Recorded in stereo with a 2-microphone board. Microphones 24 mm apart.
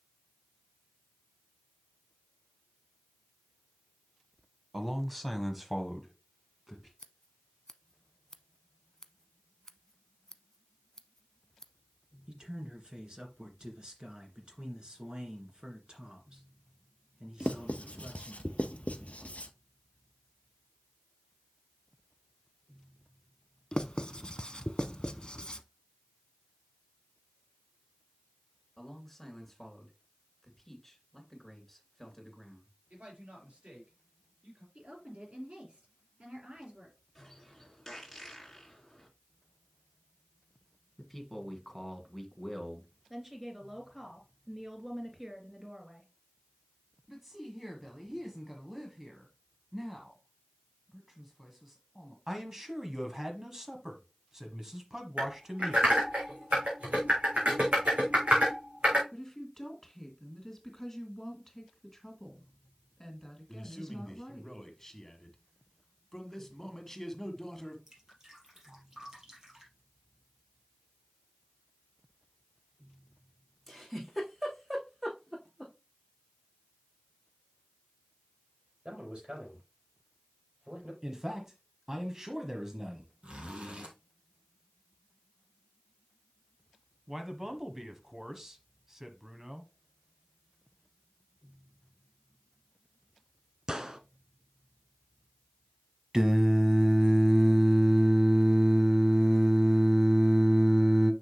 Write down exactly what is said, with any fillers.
A long silence followed. The pe- She turned her face upward to the sky between the swaying fir tops, and he saw the reflection. A long silence followed. The peach, like the grapes, fell to the ground. If I do not mistake, you come... She opened it in haste, and her eyes were... The people we called weak-willed. Then she gave a low call, and the old woman appeared in the doorway. But see here, Billy, he isn't going to live here. Now. Bertram's voice was almost... I am sure you have had no supper, said Missus Pugwash to me. But if you don't hate them, it is because you won't take the trouble. And that again is not right. Assuming the heroic, she added. From this moment she is no daughter... Someone was coming. In fact, I am sure there is none. Why, the bumblebee, of course, said Bruno. Dun.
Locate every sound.
4.7 s a man speaking: 5° left (ahead or behind), 1.3 m; by 6.9 s 10° right (ahead or behind), 1.8 m
7.0 s scissors: 25° left (ahead or behind), 0.6 m
12.3 s a man speaking: 40° right (ahead or behind), 2 m
17.4 s writing: 90° left, 0.7 m
23.7 s writing: 45° left (ahead or behind), 0.5 m
28.8 s a man speaking: 10° left (ahead or behind), 2.5 m
32.9 s a man speaking: 70° right (ahead or behind), 5 m
34.8 s a woman speaking: 60° right (ahead or behind), 4.5 m
37.1 s a bird: 5° left (ahead or behind), 3.5 m
41.0 s a man speaking: 5° left (ahead or behind), 1.7 m
43.1 s a woman speaking: 15° right (ahead or behind), 2.5 m
47.1 s a woman speaking: 10° right (ahead or behind), 1.5 m
52.3 s a man speaking: 20° right (ahead or behind), 1.3 m
55.2 s typing on a keyboard: 70° right (ahead or behind), 4.5 m
59.1 s a woman speaking: 15° left (ahead or behind), 2.5 m
63.5 s a man speaking: 15° left (ahead or behind), 1.7 m
67.9 s dripping: 25° right (ahead or behind), 3.5 m
73.7 s a giggle: 10° right (ahead or behind), 3.5 m
78.8 s a man speaking: 40° right (ahead or behind), 6 m
81.0 s a man speaking: 25° right (ahead or behind), 1.4 m
83.2 s a zipper: 60° right (ahead or behind), 2.5 m
87.1 s a man speaking: 20° right (ahead or behind), 1.1 m
93.7 s a gunshot: 30° right (ahead or behind), 0.7 m
96.1 s singing: 25° right (ahead or behind), 1.0 m